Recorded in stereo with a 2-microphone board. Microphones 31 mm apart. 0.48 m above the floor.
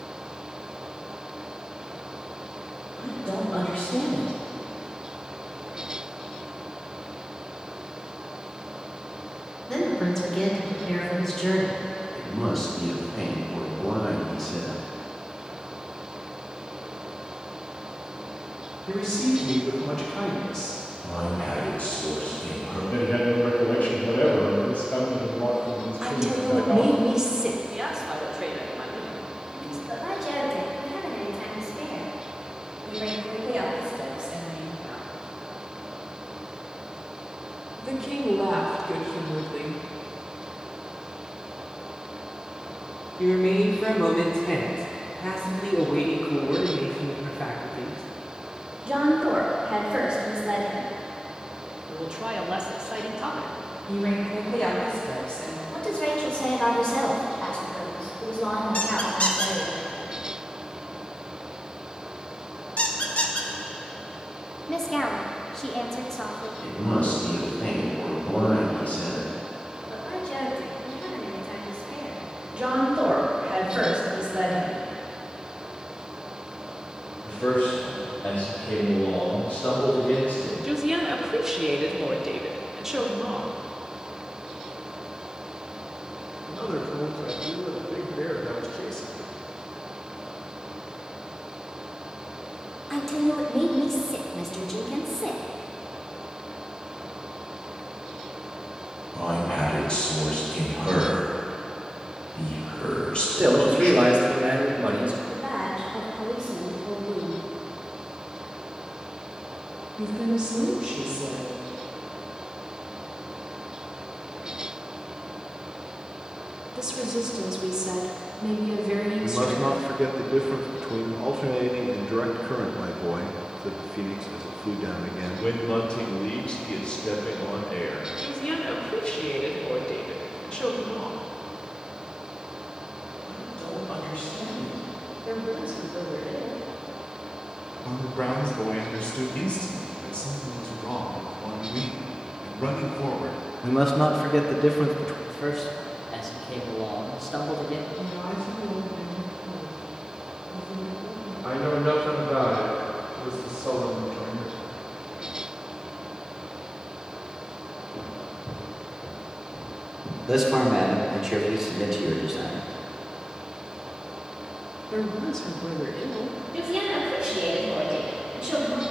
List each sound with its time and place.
3.0 s a woman speaking: 50° left (ahead or behind), 1.7 m
9.7 s a woman speaking: 15° left (ahead or behind), 1.4 m
12.1 s a man speaking: 10° left (ahead or behind), 1.8 m
18.9 s a man speaking: 15° left (ahead or behind), 1.2 m
21.0 s a man speaking: 65° left (ahead or behind), 2 m
22.9 s a man speaking: 60° left (ahead or behind), 2 m
26.0 s a woman speaking: 20° right (ahead or behind), 0.9 m
27.7 s a man speaking: 20° right (ahead or behind), 1.1 m
29.9 s a woman speaking: centre (ahead or behind), 2 m
32.9 s a woman speaking: 35° right (ahead or behind), 2 m
37.8 s a woman speaking: 5° right (ahead or behind), 1.4 m
43.2 s a man speaking: 25° left (ahead or behind), 1.0 m
48.8 s a woman speaking: 35° right (ahead or behind), 1.7 m
51.9 s a man speaking: 30° right (ahead or behind), 0.9 m
53.9 s a woman speaking: 30° left (ahead or behind), 2.5 m
55.7 s a woman speaking: 40° left (ahead or behind), 1.8 m
58.7 s a squeak: 50° left (ahead or behind), 0.6 m
64.7 s a woman speaking: 15° left (ahead or behind), 0.7 m
66.6 s a man speaking: 60° left (ahead or behind), 2.5 m
69.9 s a woman speaking: 35° left (ahead or behind), 1.2 m
72.5 s a woman speaking: 40° right (ahead or behind), 2 m
77.2 s a man speaking: 65° left (ahead or behind), 2 m
80.6 s a woman speaking: 15° right (ahead or behind), 0.7 m
86.5 s a man speaking: 15° left (ahead or behind), 1.0 m
92.9 s a woman speaking: 10° left (ahead or behind), 0.9 m
99.1 s a man speaking: 35° left (ahead or behind), 1.9 m
103.4 s a man speaking: 50° right (ahead or behind), 1.0 m
105.3 s a woman speaking: 15° right (ahead or behind), 0.9 m
110.0 s a woman speaking: 20° right (ahead or behind), 1.2 m
116.8 s a woman speaking: 25° right (ahead or behind), 1.1 m
119.2 s a man speaking: 20° right (ahead or behind), 0.7 m
125.4 s a man speaking: 35° left (ahead or behind), 0.9 m
128.2 s a woman speaking: 35° left (ahead or behind), 1.0 m
133.2 s a woman speaking: 55° left (ahead or behind), 2.5 m
135.2 s a woman speaking: 50° right (ahead or behind), 1.2 m
137.8 s a man speaking: 45° left (ahead or behind), 1.3 m
143.6 s a man speaking: 15° left (ahead or behind), 0.7 m
145.3 s a man speaking: 5° left (ahead or behind), 0.9 m
147.9 s a woman speaking: 60° left (ahead or behind), 2.5 m
151.4 s a woman speaking: 25° right (ahead or behind), 2.5 m
157.9 s footsteps: 20° right (ahead or behind), 2 m; by 160.2 s 15° right (ahead or behind), 3.5 m
160.3 s a man speaking: 15° right (ahead or behind), 1.1 m
164.9 s a woman speaking: 20° left (ahead or behind), 0.7 m
166.5 s a woman speaking: 30° right (ahead or behind), 1.6 m